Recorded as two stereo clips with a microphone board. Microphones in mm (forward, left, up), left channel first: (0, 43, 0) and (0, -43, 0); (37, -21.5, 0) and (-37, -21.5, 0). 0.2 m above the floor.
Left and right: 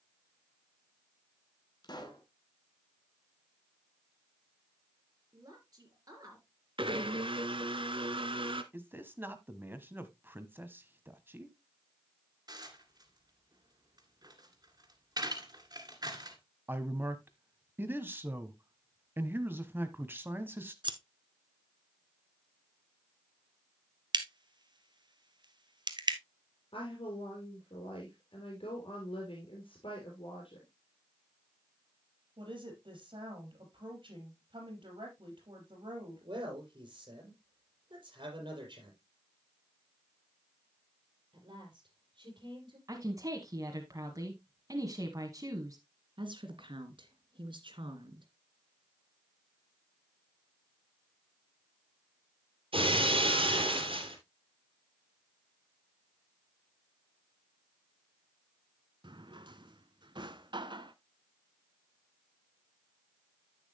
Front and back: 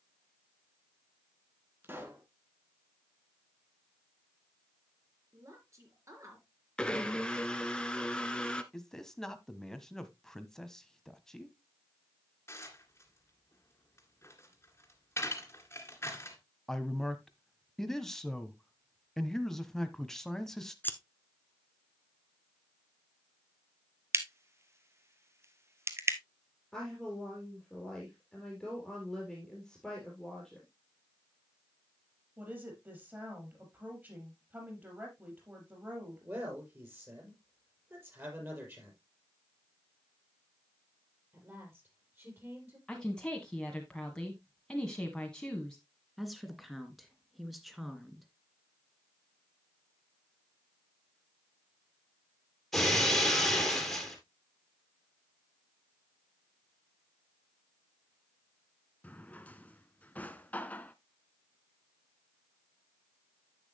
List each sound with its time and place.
1.8 s a pop: 120° left, 2 m
5.3 s a woman speaking: 135° right, 4 m
6.8 s a blender: 80° right, 0.9 m
8.7 s a man speaking: 75° right, 1.1 m
12.5 s dishes clattering: 55° right, 1.9 m
16.7 s a man speaking: 80° right, 1.1 m
20.8 s scissors: 65° right, 0.8 m
24.1 s a crack: 125° right, 1.0 m
26.7 s a woman speaking: 85° left, 4 m
32.4 s a woman speaking: 115° right, 5 m
36.2 s a man speaking: 120° right, 5.5 m
41.3 s a woman speaking: 120° right, 5.5 m
42.9 s a woman speaking: 75° right, 1.5 m
46.2 s a woman speaking: 90° right, 2 m
52.7 s breaking glass: 90° right, 2.5 m
59.0 s a drawer: 70° right, 0.7 m